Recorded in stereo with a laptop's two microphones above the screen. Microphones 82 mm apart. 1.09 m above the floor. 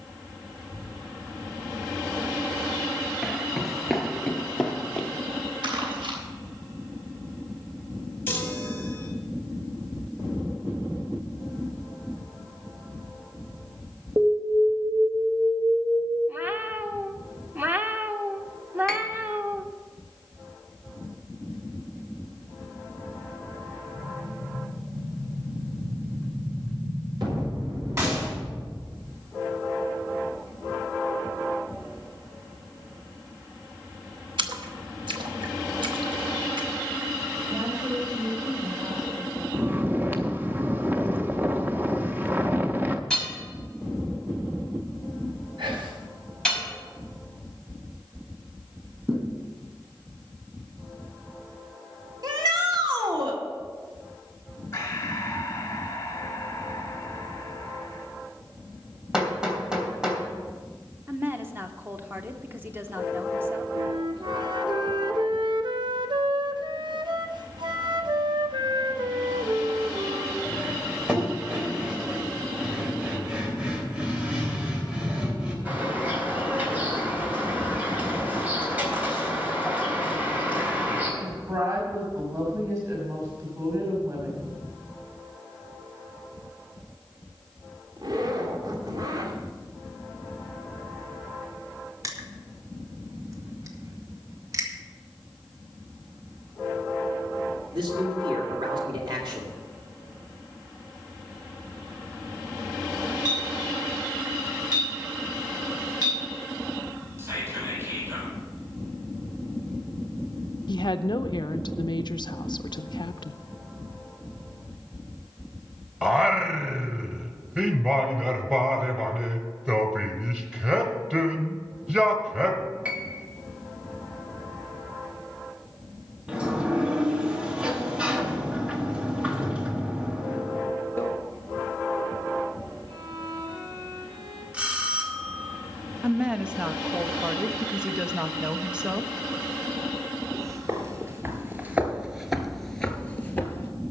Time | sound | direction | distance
0.6 | a child speaking | 10° right (ahead or behind) | 3.5 m
3.2 | footsteps | 5° right (ahead or behind) | 1.1 m
5.6 | crumpling | 90° right | 6 m
8.3 | a chime | 25° left (ahead or behind) | 1.5 m
14.2 | an alarm | 65° right (ahead or behind) | 2.5 m
16.3 | a cat meowing | 20° right (ahead or behind) | 0.7 m
18.9 | a piano | 10° left (ahead or behind) | 0.7 m
23.9 | an explosion | 65° right (ahead or behind) | 5.5 m
28.0 | a gunshot | 40° right (ahead or behind) | 3 m
34.4 | a splash | 70° right (ahead or behind) | 0.9 m
37.5 | a woman speaking | 75° right (ahead or behind) | 2 m
39.5 | snoring | 25° right (ahead or behind) | 0.6 m
43.1 | hammering | 10° left (ahead or behind) | 6 m
45.6 | whispering | 85° right | 6 m
49.1 | a thud | 35° right (ahead or behind) | 3 m
52.2 | a shout | 60° right (ahead or behind) | 2 m
54.7 | breathing | 35° left (ahead or behind) | 2 m
59.1 | hammering | 10° right (ahead or behind) | 3 m
61.1 | a woman speaking | 25° right (ahead or behind) | 0.7 m
63.7 | a flute | 65° right (ahead or behind) | 0.7 m
70.5 | cutlery clinking | 10° right (ahead or behind) | 3.5 m
75.7 | a bird | 20° right (ahead or behind) | 4.5 m
81.2 | a woman speaking | 50° right (ahead or behind) | 5.5 m
88.0 | a zipper | 55° right (ahead or behind) | 2 m
92.0 | crushing | 40° right (ahead or behind) | 1.8 m
97.7 | a man speaking | 70° right (ahead or behind) | 2.5 m
103.2 | a clink | 55° right (ahead or behind) | 5.5 m
107.2 | whispering | 35° right (ahead or behind) | 4 m
110.7 | a woman speaking | 60° left (ahead or behind) | 0.5 m
116.0 | singing | 10° right (ahead or behind) | 1.0 m
122.8 | a piano | 15° right (ahead or behind) | 1.7 m
126.3 | a sliding door | 15° right (ahead or behind) | 1.7 m
131.0 | a microwave | 25° left (ahead or behind) | 1.3 m
132.9 | a violin | 80° right | 5 m
134.5 | a bell | 15° right (ahead or behind) | 2 m
136.0 | a woman speaking | 10° right (ahead or behind) | 0.8 m
140.3 | footsteps | 40° right (ahead or behind) | 1.6 m